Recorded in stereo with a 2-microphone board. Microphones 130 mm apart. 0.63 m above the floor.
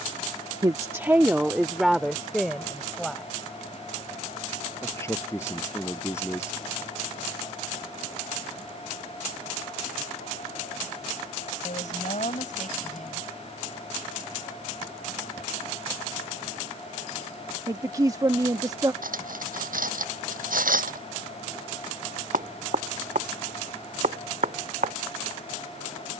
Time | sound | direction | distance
0.6 | a woman speaking | 25° right (ahead or behind) | ?
4.8 | a man speaking | 20° left (ahead or behind) | ?
11.6 | a woman speaking | 70° left (ahead or behind) | ?
17.7 | a woman speaking | 25° right (ahead or behind) | ?
19.0 | cutlery clinking | 85° right | ?
22.3 | knocking | 70° right (ahead or behind) | ?